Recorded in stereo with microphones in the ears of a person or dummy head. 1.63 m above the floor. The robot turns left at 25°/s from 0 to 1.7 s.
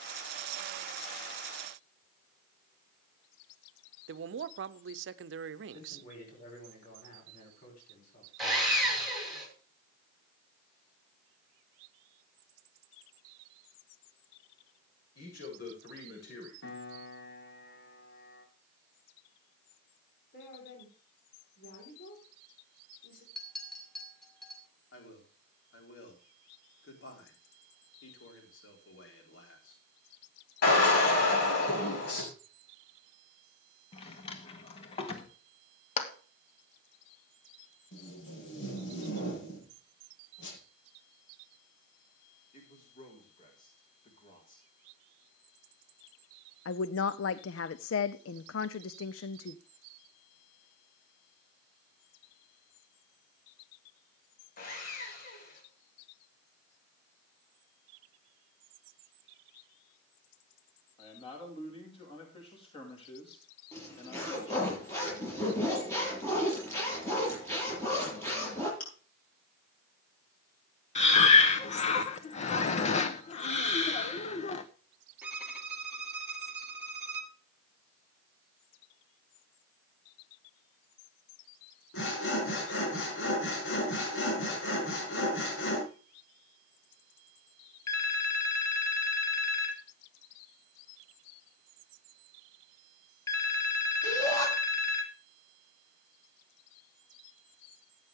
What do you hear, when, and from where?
4.1 s a man speaking: 75° right (ahead or behind), 0.7 m
5.7 s a man speaking: 55° left (ahead or behind), 9 m
8.4 s sawing: centre (ahead or behind), 8.5 m
15.2 s a man speaking: 65° left (ahead or behind), 8 m
16.6 s a piano: 70° left (ahead or behind), 3.5 m
20.3 s a woman speaking: 60° left (ahead or behind), 4.5 m
23.4 s a clink: centre (ahead or behind), 2.5 m
24.9 s a man speaking: 85° left, 4.5 m
30.6 s a drill: 65° left (ahead or behind), 6.5 m
33.9 s a drawer: 35° left (ahead or behind), 1.5 m
36.0 s a clap: 45° left (ahead or behind), 1.7 m
37.9 s tape being pulled: 75° left (ahead or behind), 7.5 m
42.5 s a man speaking: 45° left (ahead or behind), 4.5 m
46.6 s a woman speaking: 80° left, 0.6 m
54.6 s sawing: 55° left (ahead or behind), 3 m
61.0 s a man speaking: 30° left (ahead or behind), 5.5 m
63.7 s a zipper: 20° left (ahead or behind), 8 m
68.8 s chewing: 55° left (ahead or behind), 8.5 m
71.0 s breathing: 40° left (ahead or behind), 1.0 m
75.2 s a violin: 5° right (ahead or behind), 1.8 m
81.9 s sawing: 75° left (ahead or behind), 5.5 m
87.9 s a phone ringing: 25° left (ahead or behind), 1.7 m
94.0 s a shout: 25° left (ahead or behind), 9 m